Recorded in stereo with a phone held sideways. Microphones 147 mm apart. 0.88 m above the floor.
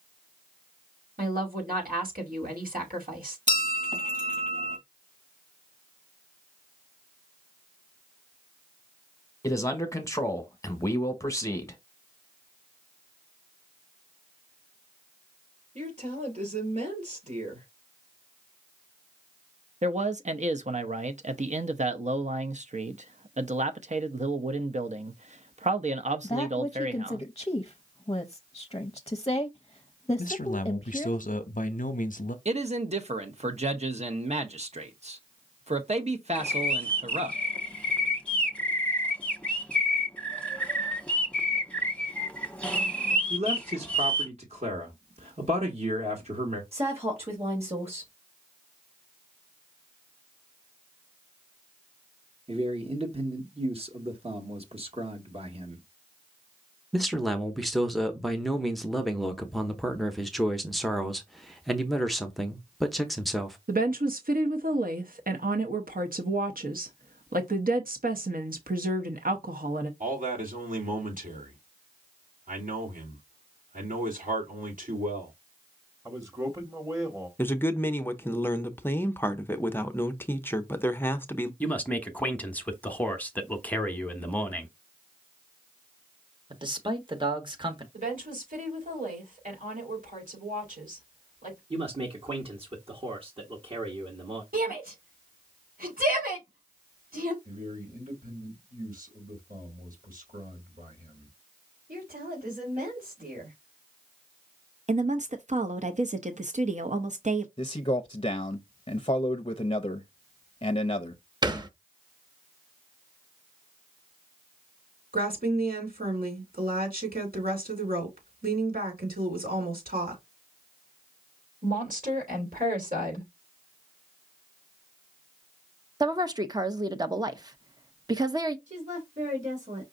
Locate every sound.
1.2 s a woman speaking: 75° right (ahead or behind), 2.5 m
3.5 s a bell: 55° right (ahead or behind), 2.5 m
9.4 s a man speaking: 20° left (ahead or behind), 1.1 m
15.8 s a woman speaking: 50° right (ahead or behind), 3.5 m
19.8 s a man speaking: 50° right (ahead or behind), 0.6 m
26.2 s a woman speaking: 30° left (ahead or behind), 0.6 m
30.2 s a man speaking: 65° left (ahead or behind), 0.7 m
32.5 s a man speaking: 45° right (ahead or behind), 0.9 m
36.4 s a bird: 10° left (ahead or behind), 0.8 m
43.3 s a man speaking: 50° right (ahead or behind), 1.6 m
46.7 s a woman speaking: 45° right (ahead or behind), 1.8 m
52.5 s a man speaking: 40° right (ahead or behind), 1.4 m
56.9 s a man speaking: centre (ahead or behind), 0.8 m
63.7 s a woman speaking: 75° right (ahead or behind), 0.8 m
70.0 s a man speaking: 65° right (ahead or behind), 3 m
76.0 s a man speaking: 20° right (ahead or behind), 1.2 m
77.4 s a man speaking: 15° left (ahead or behind), 0.6 m
81.6 s a man speaking: 10° left (ahead or behind), 0.9 m
86.5 s a man speaking: 30° right (ahead or behind), 1.2 m
87.9 s a woman speaking: 65° right (ahead or behind), 4.5 m
91.7 s a man speaking: 45° right (ahead or behind), 1.3 m
94.5 s a shout: 80° right, 3 m
97.5 s a man speaking: 75° right (ahead or behind), 4.5 m
101.9 s a woman speaking: 80° right, 3 m
104.9 s a woman speaking: 55° right (ahead or behind), 0.6 m
107.6 s a man speaking: 35° left (ahead or behind), 0.5 m
111.4 s a thud: 30° right (ahead or behind), 0.6 m
115.1 s a woman speaking: 80° right, 3 m
121.6 s a woman speaking: 65° right (ahead or behind), 3 m
126.0 s a woman speaking: 25° right (ahead or behind), 0.6 m
128.7 s a woman speaking: 55° right (ahead or behind), 2 m